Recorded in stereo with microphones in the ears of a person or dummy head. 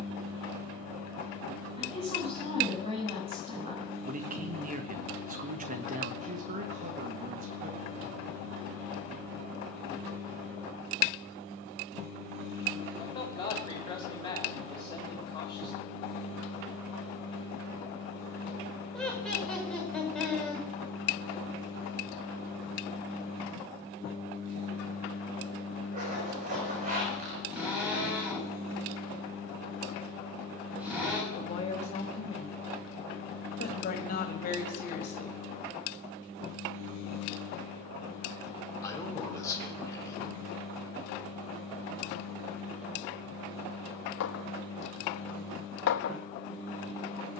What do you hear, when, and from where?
1.8 s a woman speaking: 30° right (ahead or behind), 9.5 m
4.0 s a man speaking: 45° right (ahead or behind), 1.3 m
6.2 s a man speaking: 40° right (ahead or behind), 1.2 m
13.0 s a man speaking: 25° left (ahead or behind), 3.5 m
18.9 s laughter: 5° left (ahead or behind), 5 m
25.9 s a zipper: 45° right (ahead or behind), 5.5 m
27.5 s a drill: 5° right (ahead or behind), 7.5 m
31.3 s a woman speaking: 35° left (ahead or behind), 2 m
33.6 s a woman speaking: 50° left (ahead or behind), 2.5 m
38.8 s a man speaking: 15° left (ahead or behind), 3.5 m
44.2 s a clink: 70° left (ahead or behind), 1.0 m